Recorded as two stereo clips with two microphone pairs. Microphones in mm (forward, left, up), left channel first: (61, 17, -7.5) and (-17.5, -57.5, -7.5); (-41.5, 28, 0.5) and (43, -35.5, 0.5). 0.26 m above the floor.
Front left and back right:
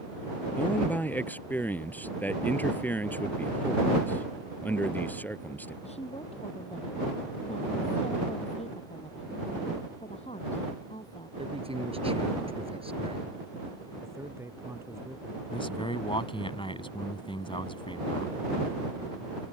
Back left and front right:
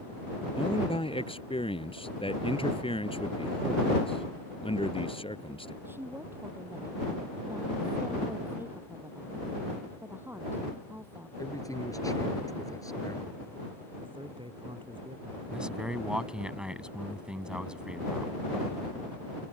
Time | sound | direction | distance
0.6 | a man speaking | 115° left | ?
5.8 | a woman speaking | 35° left | ?
11.4 | a man speaking | 160° right | ?
14.0 | a man speaking | 70° right | ?
15.5 | a man speaking | 45° left | ?